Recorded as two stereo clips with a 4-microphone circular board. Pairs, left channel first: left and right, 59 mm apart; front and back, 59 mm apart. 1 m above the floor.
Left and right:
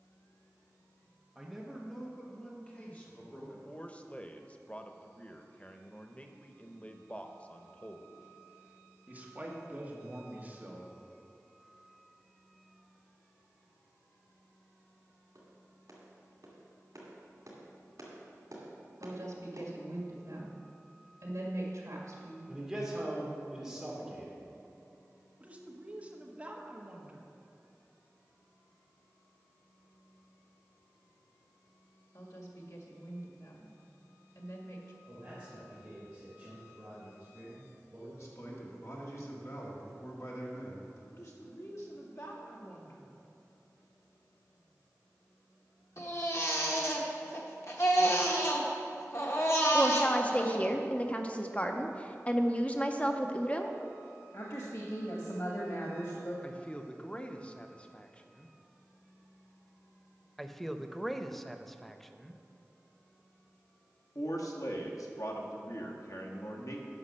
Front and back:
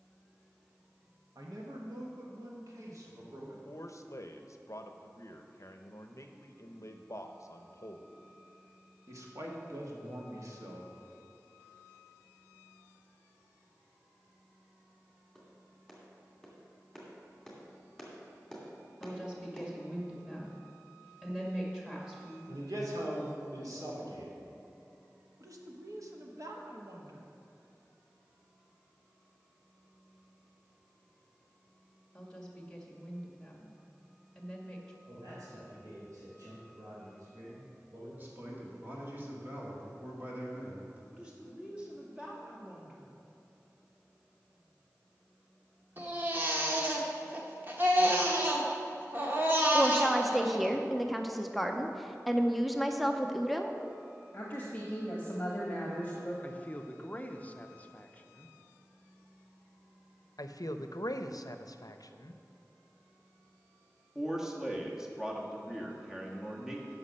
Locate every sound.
1.4 s a man speaking: 170° right, 1.0 m; by 3.5 s 145° left, 2 m
3.6 s a man speaking: 25° left, 0.7 m
9.1 s a man speaking: 150° right, 1.6 m
15.3 s a clap: 95° right, 2.5 m
19.0 s a woman speaking: 100° right, 2 m
22.5 s a man speaking: 175° right, 2.5 m
25.4 s a woman speaking: 155° right, 1.3 m
32.1 s a woman speaking: 75° left, 1.8 m
35.0 s a man speaking: 155° right, 3.5 m
38.2 s a man speaking: 120° left, 2 m
41.1 s a woman speaking: 110° left, 2.5 m
46.0 s a baby crying: 125° left, 1.3 m
49.7 s a woman speaking: 90° left, 0.6 m
54.3 s a woman speaking: 60° left, 1.3 m
56.4 s a man speaking: 35° left, 0.6 m
60.4 s a man speaking: straight ahead, 0.6 m
64.2 s a man speaking: 100° left, 1.3 m